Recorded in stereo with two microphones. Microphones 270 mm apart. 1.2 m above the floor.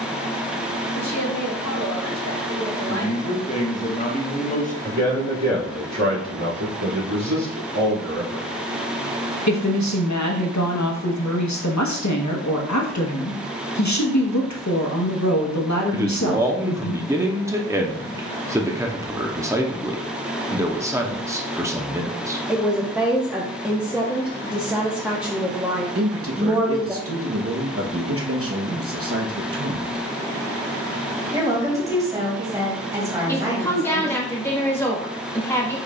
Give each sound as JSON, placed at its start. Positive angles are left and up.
{"t": 0.9, "sound": "a woman speaking", "side_deg": 80, "distance_m": 1.9}
{"t": 2.9, "sound": "a man speaking", "side_deg": 30, "distance_m": 1.1}
{"t": 4.8, "sound": "a man speaking", "side_deg": -80, "distance_m": 2.0}
{"t": 9.5, "sound": "a woman speaking", "side_deg": 85, "distance_m": 1.0}
{"t": 15.9, "sound": "a man speaking", "side_deg": -10, "distance_m": 0.6}
{"t": 22.5, "sound": "a woman speaking", "side_deg": -5, "distance_m": 0.7}
{"t": 25.9, "sound": "a man speaking", "side_deg": -55, "distance_m": 0.9}
{"t": 31.3, "sound": "a woman speaking", "side_deg": -10, "distance_m": 2.5}
{"t": 33.3, "sound": "a woman speaking", "side_deg": 10, "distance_m": 1.4}